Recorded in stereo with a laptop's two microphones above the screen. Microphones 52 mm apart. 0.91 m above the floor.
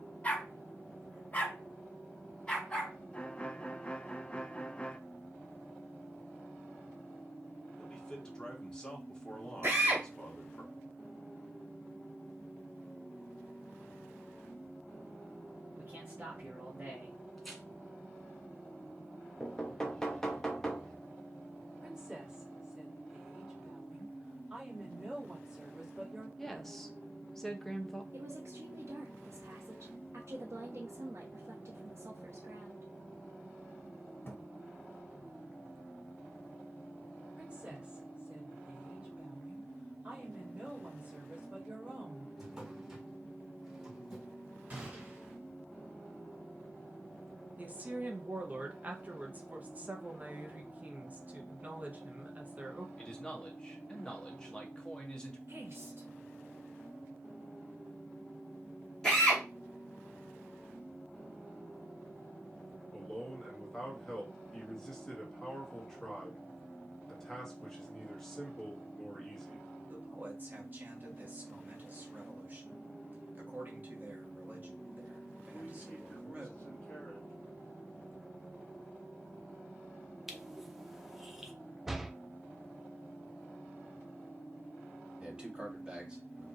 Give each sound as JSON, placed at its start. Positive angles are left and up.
{"t": 0.2, "sound": "a dog barking", "side_deg": 30, "distance_m": 0.7}
{"t": 3.1, "sound": "a violin", "side_deg": 20, "distance_m": 0.5}
{"t": 7.8, "sound": "a man speaking", "side_deg": 15, "distance_m": 1.6}
{"t": 9.6, "sound": "a drill", "side_deg": -55, "distance_m": 1.5}
{"t": 15.8, "sound": "a man speaking", "side_deg": -40, "distance_m": 1.2}
{"t": 17.4, "sound": "tearing paper", "side_deg": 0, "distance_m": 1.7}
{"t": 19.4, "sound": "knocking", "side_deg": 10, "distance_m": 0.7}
{"t": 21.8, "sound": "a woman speaking", "side_deg": -15, "distance_m": 2.5}
{"t": 26.4, "sound": "a woman speaking", "side_deg": 5, "distance_m": 0.7}
{"t": 28.1, "sound": "a woman speaking", "side_deg": -60, "distance_m": 0.9}
{"t": 34.2, "sound": "a thud", "side_deg": 45, "distance_m": 1.4}
{"t": 37.4, "sound": "a woman speaking", "side_deg": -25, "distance_m": 2.0}
{"t": 42.4, "sound": "a drawer", "side_deg": -10, "distance_m": 2.5}
{"t": 44.7, "sound": "a gunshot", "side_deg": -30, "distance_m": 2.5}
{"t": 47.6, "sound": "a woman speaking", "side_deg": -30, "distance_m": 0.9}
{"t": 53.0, "sound": "a man speaking", "side_deg": 15, "distance_m": 1.5}
{"t": 55.5, "sound": "a woman speaking", "side_deg": -55, "distance_m": 1.4}
{"t": 59.0, "sound": "a drill", "side_deg": 10, "distance_m": 1.8}
{"t": 62.9, "sound": "a man speaking", "side_deg": 10, "distance_m": 1.6}
{"t": 69.9, "sound": "a man speaking", "side_deg": -35, "distance_m": 1.3}
{"t": 75.5, "sound": "a man speaking", "side_deg": 30, "distance_m": 1.3}
{"t": 80.3, "sound": "crushing", "side_deg": -5, "distance_m": 0.8}
{"t": 81.9, "sound": "a door slam", "side_deg": -10, "distance_m": 0.5}
{"t": 85.2, "sound": "a man speaking", "side_deg": -20, "distance_m": 1.9}